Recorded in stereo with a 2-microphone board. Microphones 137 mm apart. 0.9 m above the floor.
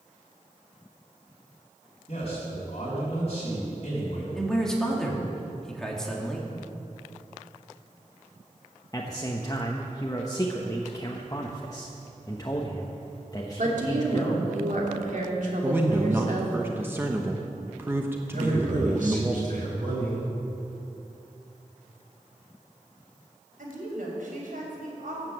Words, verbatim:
Yes, but I do not see anyone. And where is Father? He cried suddenly. At the same time, he wrote secretly to Count Boniface and told him that he... But do you know you are preparing trouble? A window not at first discernible proved to be a hole in the wall.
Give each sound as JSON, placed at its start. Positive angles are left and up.
{"t": 2.1, "sound": "a man speaking", "side_deg": 50, "distance_m": 5.5}
{"t": 4.3, "sound": "a man speaking", "side_deg": 5, "distance_m": 2.0}
{"t": 8.9, "sound": "a man speaking", "side_deg": 25, "distance_m": 1.0}
{"t": 13.6, "sound": "a woman speaking", "side_deg": -70, "distance_m": 2.5}
{"t": 15.6, "sound": "a man speaking", "side_deg": -15, "distance_m": 1.0}
{"t": 18.3, "sound": "a man speaking", "side_deg": -75, "distance_m": 5.0}
{"t": 23.6, "sound": "a woman speaking", "side_deg": -75, "distance_m": 4.0}